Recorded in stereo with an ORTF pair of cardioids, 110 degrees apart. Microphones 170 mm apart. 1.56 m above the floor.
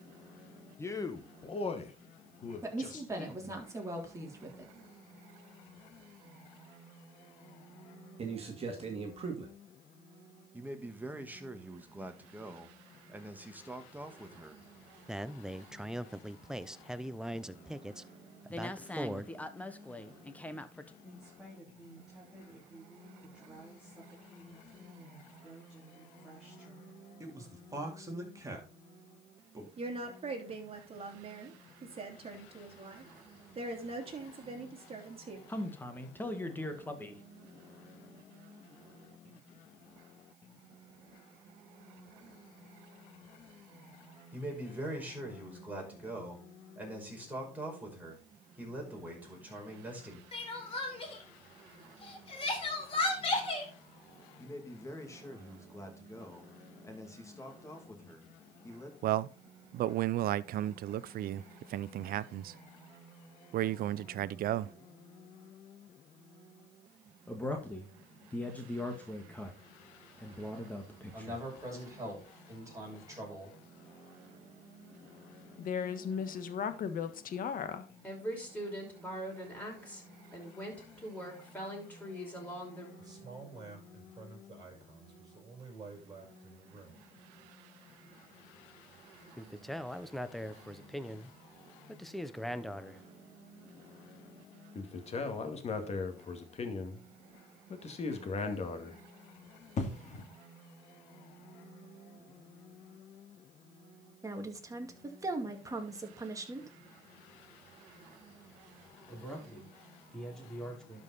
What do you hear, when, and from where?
0.8 s a man speaking: 15° left, 1.3 m; by 3.6 s 55° left, 3 m
2.6 s a woman speaking: 15° right, 3.5 m
8.2 s a man speaking: 35° right, 2 m
10.5 s a man speaking: 10° right, 1.5 m
15.1 s a man speaking: 5° right, 0.6 m
18.5 s a woman speaking: 10° left, 1.1 m
21.0 s a woman speaking: 5° right, 3.5 m
27.2 s a man speaking: 20° right, 3.5 m
29.8 s a woman speaking: 35° right, 3 m
35.5 s a man speaking: 10° left, 1.9 m
44.3 s a man speaking: 10° right, 5.5 m
50.3 s crying: 35° left, 3.5 m
54.4 s a man speaking: 15° left, 2.5 m
59.0 s a man speaking: 60° right, 0.5 m
67.3 s a man speaking: 10° left, 1.7 m
71.1 s a man speaking: 20° right, 6 m
75.6 s a woman speaking: 55° left, 1.4 m
78.0 s a woman speaking: 10° left, 5.5 m
83.0 s a man speaking: 25° right, 6.5 m
89.4 s a man speaking: straight ahead, 0.9 m
94.8 s a man speaking: 40° left, 2 m
99.8 s an explosion: 45° left, 2.5 m
104.2 s a woman speaking: 20° right, 2 m
109.1 s a man speaking: 5° left, 4.5 m